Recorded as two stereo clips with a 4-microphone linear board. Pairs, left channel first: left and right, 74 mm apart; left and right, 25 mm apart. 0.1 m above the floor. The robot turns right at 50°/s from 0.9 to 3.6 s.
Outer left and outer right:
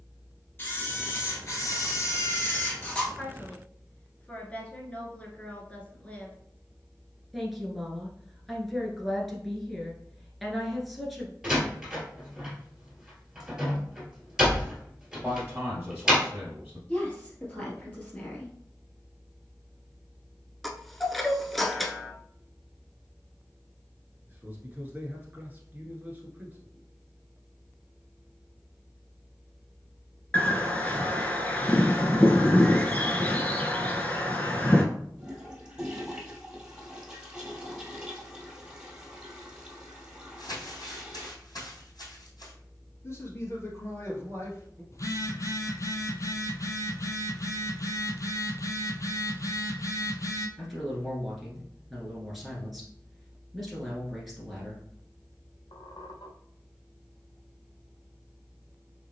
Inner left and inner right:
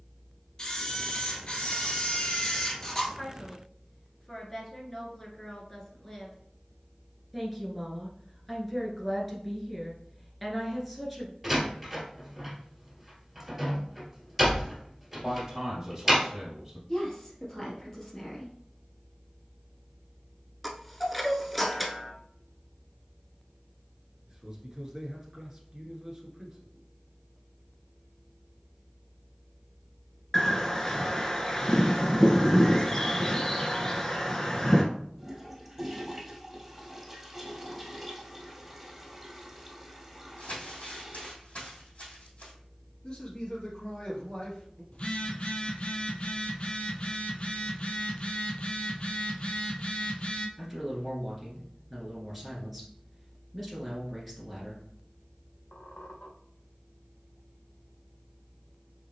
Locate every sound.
0.6 s a camera shutter: 50° left, 1.4 m; by 3.1 s 155° left, 1.4 m
3.2 s a woman speaking: 15° left (ahead or behind), 1.1 m; by 6.4 s 20° left (ahead or behind), 1.1 m
7.3 s a woman speaking: centre (ahead or behind), 1.2 m
11.4 s a door slam: 5° right (ahead or behind), 1.6 m
15.2 s a man speaking: 15° right (ahead or behind), 1.8 m
16.9 s a woman speaking: 20° left (ahead or behind), 1.7 m
20.6 s a chime: centre (ahead or behind), 0.6 m
24.3 s a man speaking: 25° right (ahead or behind), 1.2 m
30.3 s a bird: 20° left (ahead or behind), 0.8 m
35.2 s a toilet flushing: 10° right (ahead or behind), 1.5 m
40.4 s crumpling: 60° left (ahead or behind), 2.5 m
43.0 s a man speaking: 40° left (ahead or behind), 1.5 m
44.9 s a phone buzzing: 50° left (ahead or behind), 0.5 m
50.6 s a man speaking: centre (ahead or behind), 1.7 m
55.7 s a squeak: 85° left, 1.8 m